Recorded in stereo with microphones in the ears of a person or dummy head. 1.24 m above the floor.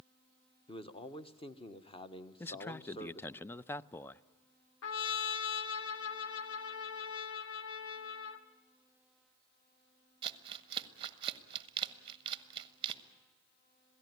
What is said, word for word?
He was always thinking of having This attracted the attention of the fat boy.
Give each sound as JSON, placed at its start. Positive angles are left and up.
{"t": 0.7, "sound": "a man speaking", "side_deg": 30, "distance_m": 1.1}
{"t": 2.4, "sound": "a man speaking", "side_deg": 10, "distance_m": 0.6}
{"t": 4.8, "sound": "a trumpet", "side_deg": 75, "distance_m": 1.3}
{"t": 10.2, "sound": "crumpling", "side_deg": -30, "distance_m": 1.5}